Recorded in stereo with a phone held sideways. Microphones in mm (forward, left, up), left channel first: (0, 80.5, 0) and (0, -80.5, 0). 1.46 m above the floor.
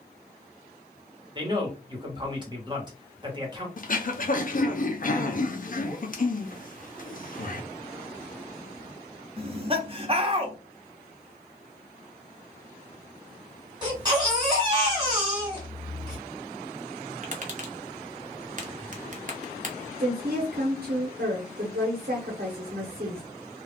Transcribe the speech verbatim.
They know, you compel me to be blunt, that the account... Ow! Since he has come to earth, the bloody sacrifices must cease.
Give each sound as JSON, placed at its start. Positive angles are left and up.
{"t": 1.4, "sound": "a man speaking", "side_deg": -25, "distance_m": 1.3}
{"t": 3.8, "sound": "throat clearing", "side_deg": 55, "distance_m": 0.5}
{"t": 9.4, "sound": "laughter", "side_deg": -35, "distance_m": 1.0}
{"t": 13.8, "sound": "a baby crying", "side_deg": -25, "distance_m": 1.7}
{"t": 17.2, "sound": "tapping", "side_deg": -50, "distance_m": 0.7}
{"t": 20.0, "sound": "a woman speaking", "side_deg": -65, "distance_m": 1.0}